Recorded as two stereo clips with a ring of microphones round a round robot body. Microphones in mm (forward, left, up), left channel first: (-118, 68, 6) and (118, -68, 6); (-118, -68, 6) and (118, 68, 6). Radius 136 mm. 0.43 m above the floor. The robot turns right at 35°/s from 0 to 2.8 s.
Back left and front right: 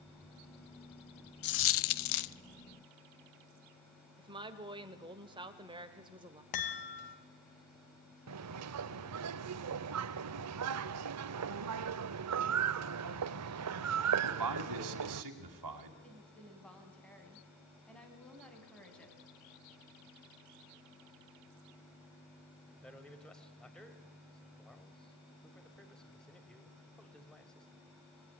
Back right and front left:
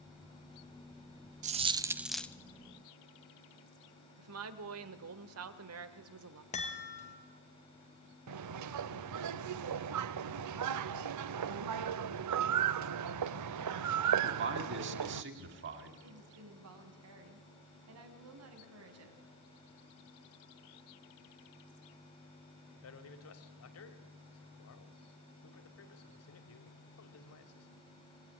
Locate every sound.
1.4 s a dropped coin: 95° left, 0.6 m; by 2.3 s 125° left, 0.6 m
4.2 s a woman speaking: 40° left, 1.8 m
6.5 s a chime: 145° left, 2 m
8.3 s a bird: 5° left, 0.7 m
14.2 s a man speaking: 15° right, 2.5 m
16.0 s a woman speaking: 65° left, 4 m
22.7 s a man speaking: 125° right, 2.5 m